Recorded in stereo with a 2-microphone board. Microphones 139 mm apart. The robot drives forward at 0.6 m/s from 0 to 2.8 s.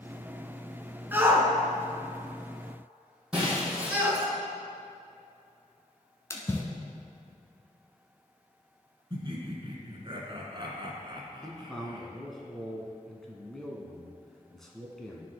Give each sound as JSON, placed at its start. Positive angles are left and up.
{"t": 1.1, "sound": "a shout", "side_deg": -15, "distance_m": 1.4}
{"t": 3.3, "sound": "breaking glass", "side_deg": -5, "distance_m": 2.0}
{"t": 6.3, "sound": "a splash", "side_deg": 20, "distance_m": 1.1}
{"t": 9.1, "sound": "laughter", "side_deg": -35, "distance_m": 1.5}
{"t": 11.4, "sound": "a man speaking", "side_deg": 5, "distance_m": 1.1}